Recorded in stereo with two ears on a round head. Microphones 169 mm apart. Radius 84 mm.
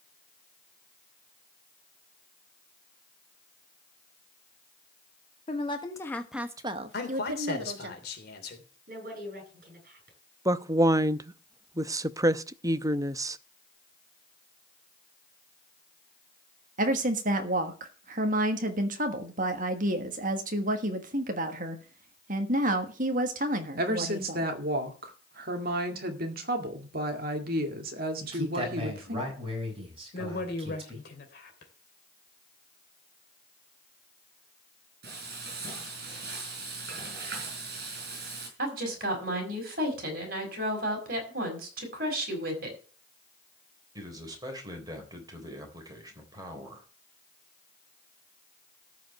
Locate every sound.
5.5 s a woman speaking: 35° left (ahead or behind), 1.6 m; by 7.9 s 60° right (ahead or behind), 2 m
6.9 s a man speaking: 60° left (ahead or behind), 3 m
8.9 s a woman speaking: 50° right (ahead or behind), 9 m
10.4 s a woman speaking: 20° right (ahead or behind), 0.6 m
16.8 s a woman speaking: 45° right (ahead or behind), 1.4 m
23.8 s a woman speaking: 55° right (ahead or behind), 2.5 m
28.2 s a man speaking: 30° right (ahead or behind), 6 m
30.1 s a woman speaking: 60° left (ahead or behind), 2.5 m
35.0 s frying: 60° right (ahead or behind), 6.5 m
38.6 s a woman speaking: 55° right (ahead or behind), 5.5 m
44.0 s a man speaking: 20° right (ahead or behind), 3.5 m